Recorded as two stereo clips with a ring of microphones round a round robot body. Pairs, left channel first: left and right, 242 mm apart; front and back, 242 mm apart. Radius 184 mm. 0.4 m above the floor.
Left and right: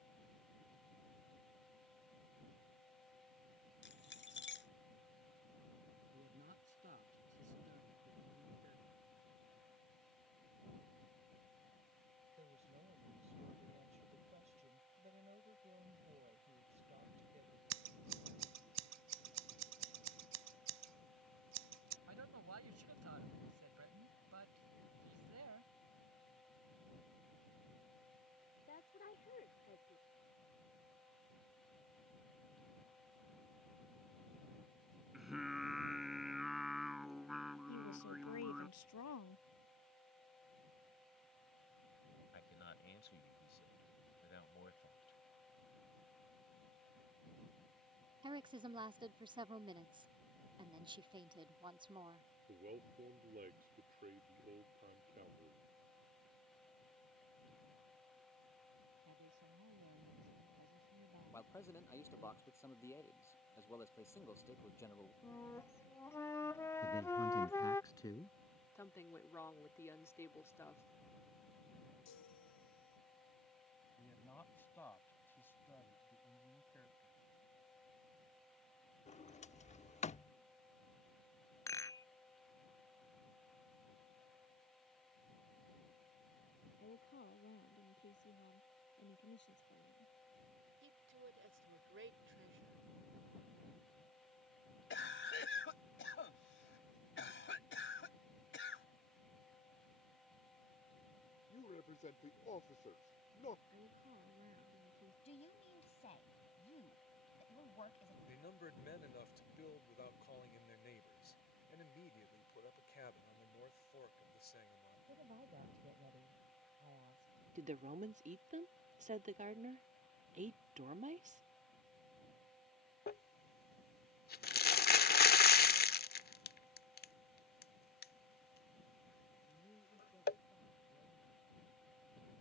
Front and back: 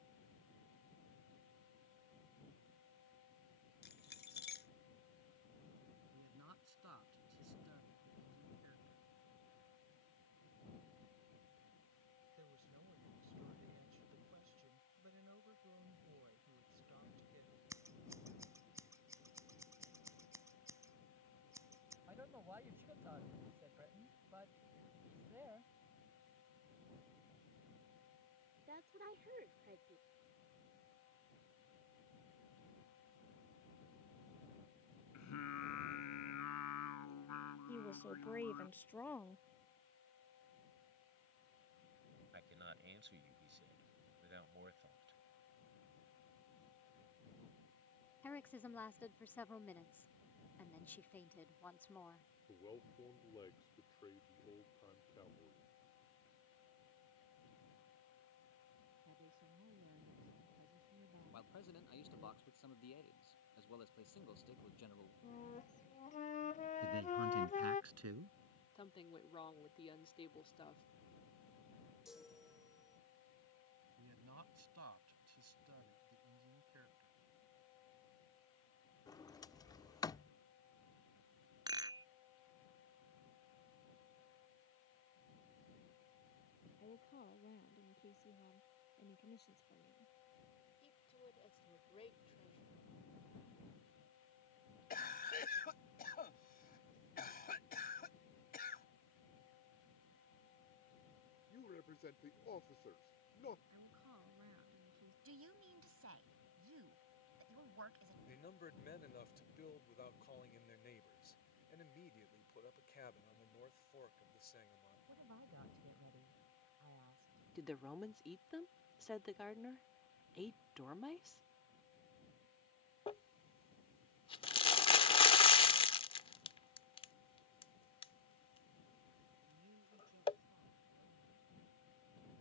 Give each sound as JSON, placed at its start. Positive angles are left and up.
{"t": 3.8, "sound": "keys jangling", "azimuth_deg": 45}
{"t": 6.1, "sound": "a man speaking", "azimuth_deg": -155}
{"t": 12.4, "sound": "a woman speaking", "azimuth_deg": -155}
{"t": 17.7, "sound": "scissors", "azimuth_deg": -100}
{"t": 22.1, "sound": "a man speaking", "azimuth_deg": -95}
{"t": 28.7, "sound": "a woman speaking", "azimuth_deg": 140}
{"t": 35.1, "sound": "singing", "azimuth_deg": 0}
{"t": 37.7, "sound": "a woman speaking", "azimuth_deg": 85}
{"t": 42.3, "sound": "a man speaking", "azimuth_deg": 140}
{"t": 48.2, "sound": "a woman speaking", "azimuth_deg": -70}
{"t": 52.5, "sound": "a man speaking", "azimuth_deg": -65}
{"t": 59.0, "sound": "a woman speaking", "azimuth_deg": -130}
{"t": 61.3, "sound": "a man speaking", "azimuth_deg": 10}
{"t": 65.2, "sound": "a flute", "azimuth_deg": 20}
{"t": 66.8, "sound": "a man speaking", "azimuth_deg": 170}
{"t": 68.8, "sound": "a woman speaking", "azimuth_deg": 25}
{"t": 72.0, "sound": "a chime", "azimuth_deg": 90}
{"t": 74.0, "sound": "a man speaking", "azimuth_deg": 175}
{"t": 79.1, "sound": "a sliding door", "azimuth_deg": 60}
{"t": 81.7, "sound": "a rattle", "azimuth_deg": 145}
{"t": 86.8, "sound": "a woman speaking", "azimuth_deg": 50}
{"t": 90.8, "sound": "a woman speaking", "azimuth_deg": -65}
{"t": 94.9, "sound": "a cough", "azimuth_deg": 50}
{"t": 101.5, "sound": "a man speaking", "azimuth_deg": 35}
{"t": 103.7, "sound": "a woman speaking", "azimuth_deg": -160}
{"t": 105.2, "sound": "a woman speaking", "azimuth_deg": 160}
{"t": 108.3, "sound": "a man speaking", "azimuth_deg": 45}
{"t": 115.1, "sound": "a woman speaking", "azimuth_deg": -150}
{"t": 117.5, "sound": "a woman speaking", "azimuth_deg": -90}
{"t": 123.1, "sound": "crumpling", "azimuth_deg": 60}
{"t": 129.5, "sound": "a man speaking", "azimuth_deg": 175}